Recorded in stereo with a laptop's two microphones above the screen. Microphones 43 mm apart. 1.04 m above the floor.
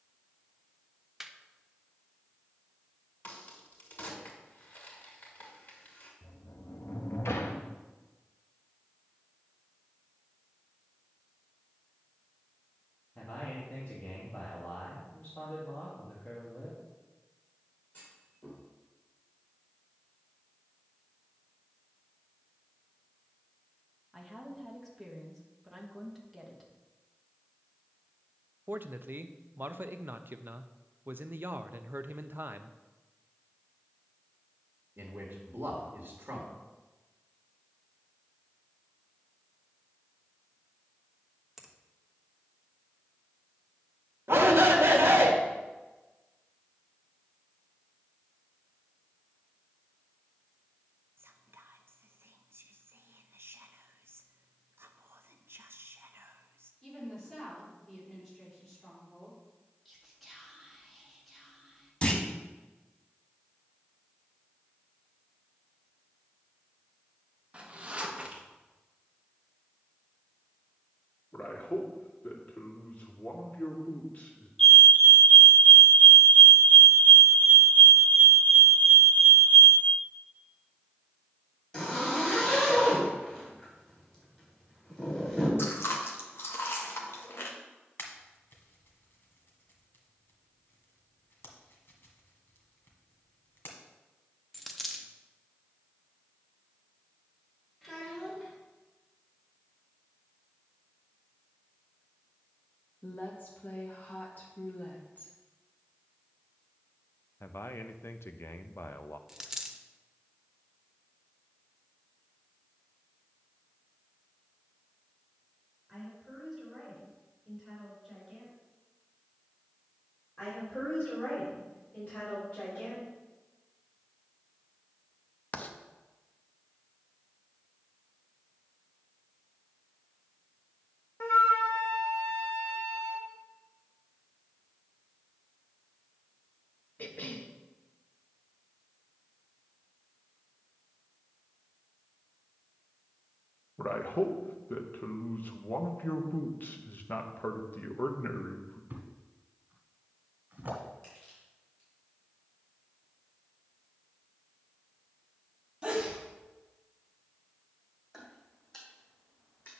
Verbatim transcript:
Have I anything to gain by a lie? Responded Maud with a curly lip. Fortunately, Marfa Ignatyevna was in the yard and heard him in time. in which bluff is trump. Sometimes the things you see in the shadows are more than just shadows. Even the South, the administration's stronghold. It's time, time. But I hope that to lose one of your boots is... Let's play hot roulette. Have I anything to gain by a lie? I have perused a writing entitled Gigant. I have perused a writing entitled Gigant. But I hope that to lose one of your boots is not part of the ordinary...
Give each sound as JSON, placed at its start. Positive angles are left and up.
{"t": 1.2, "sound": "laughter", "side_deg": -5, "distance_m": 0.6}
{"t": 3.2, "sound": "a crack", "side_deg": 50, "distance_m": 2.5}
{"t": 6.2, "sound": "a sliding door", "side_deg": 80, "distance_m": 0.8}
{"t": 13.2, "sound": "a man speaking", "side_deg": 40, "distance_m": 1.5}
{"t": 17.9, "sound": "a clunk", "side_deg": 45, "distance_m": 3.5}
{"t": 24.1, "sound": "a woman speaking", "side_deg": 5, "distance_m": 1.3}
{"t": 28.7, "sound": "a man speaking", "side_deg": -55, "distance_m": 0.5}
{"t": 35.0, "sound": "a man speaking", "side_deg": -65, "distance_m": 1.5}
{"t": 41.6, "sound": "a finger snap", "side_deg": -5, "distance_m": 1.1}
{"t": 44.3, "sound": "a shout", "side_deg": -75, "distance_m": 1.3}
{"t": 51.2, "sound": "whispering", "side_deg": -65, "distance_m": 0.7}
{"t": 56.8, "sound": "a woman speaking", "side_deg": 15, "distance_m": 3.0}
{"t": 59.9, "sound": "whispering", "side_deg": 0, "distance_m": 1.6}
{"t": 62.0, "sound": "a clunk", "side_deg": 25, "distance_m": 2.5}
{"t": 67.5, "sound": "a zipper", "side_deg": -25, "distance_m": 0.8}
{"t": 71.3, "sound": "a man speaking", "side_deg": 45, "distance_m": 2.0}
{"t": 74.6, "sound": "a fire alarm", "side_deg": 10, "distance_m": 1.3}
{"t": 81.7, "sound": "a zipper", "side_deg": 20, "distance_m": 2.5}
{"t": 85.6, "sound": "chewing", "side_deg": 70, "distance_m": 1.1}
{"t": 88.0, "sound": "a pop", "side_deg": 60, "distance_m": 1.7}
{"t": 94.5, "sound": "a dropped coin", "side_deg": 5, "distance_m": 0.6}
{"t": 97.8, "sound": "a child speaking", "side_deg": 5, "distance_m": 1.2}
{"t": 103.0, "sound": "a woman speaking", "side_deg": 45, "distance_m": 1.0}
{"t": 107.4, "sound": "a man speaking", "side_deg": 75, "distance_m": 0.5}
{"t": 109.3, "sound": "a dropped coin", "side_deg": -10, "distance_m": 0.8}
{"t": 115.9, "sound": "a woman speaking", "side_deg": 5, "distance_m": 3.5}
{"t": 120.4, "sound": "a woman speaking", "side_deg": 35, "distance_m": 3.5}
{"t": 125.5, "sound": "writing", "side_deg": 35, "distance_m": 0.7}
{"t": 131.2, "sound": "a flute", "side_deg": 65, "distance_m": 1.3}
{"t": 137.0, "sound": "a cough", "side_deg": 40, "distance_m": 1.0}
{"t": 143.8, "sound": "a man speaking", "side_deg": 50, "distance_m": 0.8}
{"t": 148.9, "sound": "a thud", "side_deg": -45, "distance_m": 1.4}
{"t": 151.0, "sound": "crushing", "side_deg": 30, "distance_m": 3.5}
{"t": 155.8, "sound": "a sneeze", "side_deg": -25, "distance_m": 1.7}
{"t": 158.1, "sound": "footsteps", "side_deg": -5, "distance_m": 2.0}